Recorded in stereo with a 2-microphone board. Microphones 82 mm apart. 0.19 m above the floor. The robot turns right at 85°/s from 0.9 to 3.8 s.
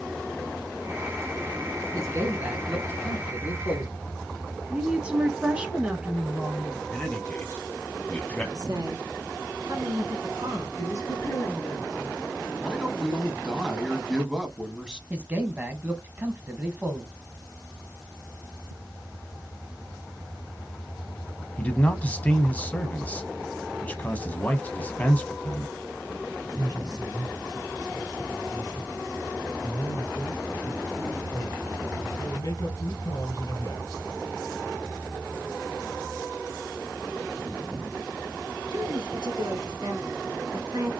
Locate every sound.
1.9 s a man speaking: 75° right, 2.5 m; by 4.0 s 85° left, 2.5 m
4.7 s a woman speaking: 15° right (ahead or behind), 1.1 m
6.9 s a man speaking: 20° left (ahead or behind), 1.4 m
8.6 s a woman speaking: 55° right (ahead or behind), 2 m
10.8 s a woman speaking: 35° left (ahead or behind), 2.5 m
12.6 s a man speaking: 10° right (ahead or behind), 1.5 m
15.1 s a man speaking: 20° right (ahead or behind), 1.4 m
21.6 s a man speaking: 20° left (ahead or behind), 1.0 m
26.6 s a man speaking: 55° left (ahead or behind), 3 m
32.2 s a man speaking: 60° left (ahead or behind), 3 m
38.7 s a woman speaking: 60° right (ahead or behind), 2.5 m